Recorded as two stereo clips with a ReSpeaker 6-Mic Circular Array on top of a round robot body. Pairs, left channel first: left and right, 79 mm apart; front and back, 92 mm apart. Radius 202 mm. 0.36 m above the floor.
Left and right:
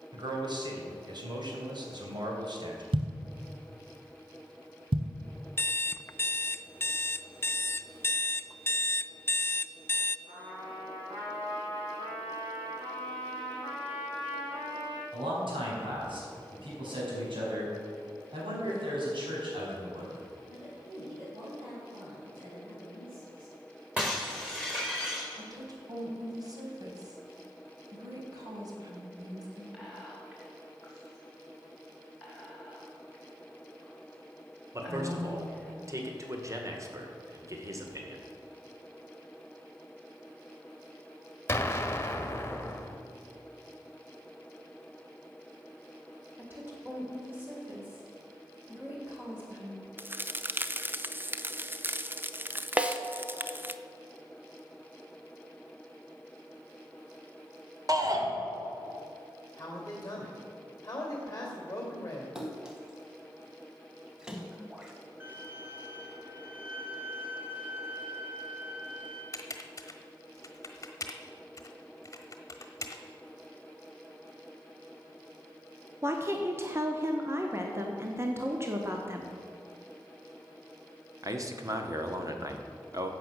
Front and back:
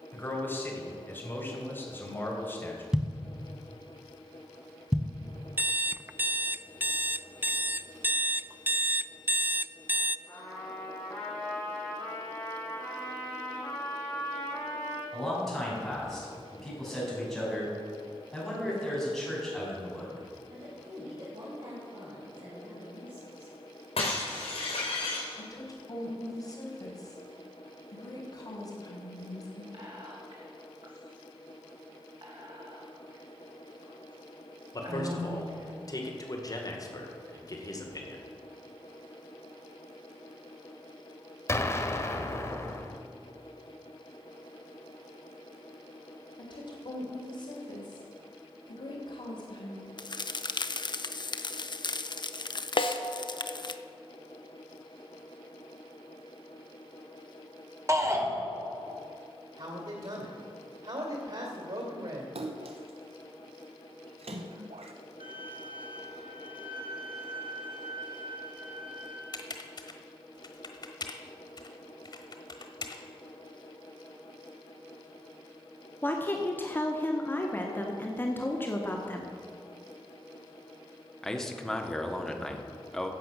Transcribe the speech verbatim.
The girl was sitting as motionless as a marble statue. A long time passed. People said to each other, I wonder if there is a church out in the wood. But first of all, take it to a gem expert and get his opinion. Why can't you tell him I read them and then told you about them? I used to come out here alone at night. Oh,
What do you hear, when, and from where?
0.1 s a man speaking: 70° right, 3 m
2.9 s a thud: 100° right, 0.9 m
5.6 s an alarm clock: 125° left, 0.5 m
10.3 s a trumpet: 60° right, 5 m
15.1 s a man speaking: 85° right, 5.5 m
20.5 s a woman speaking: 150° right, 3.5 m
24.0 s breaking glass: 10° right, 4.5 m
25.4 s a woman speaking: 50° right, 3.5 m
29.7 s whispering: 170° right, 2.5 m
34.7 s a man speaking: 45° right, 2 m
41.5 s an explosion: 45° left, 1.6 m
46.4 s a woman speaking: 25° right, 2.5 m
50.0 s a crack: 25° right, 0.8 m
52.8 s a snare drum: 15° right, 1.2 m
57.9 s a shout: 125° right, 2 m
59.6 s a man speaking: 160° left, 2.5 m
62.4 s a splash: 170° right, 0.9 m
65.2 s a violin: 155° right, 3.5 m
69.3 s typing on a keyboard: 40° left, 1.3 m
76.0 s a woman speaking: 55° right, 1.6 m
81.2 s a man speaking: 85° right, 1.6 m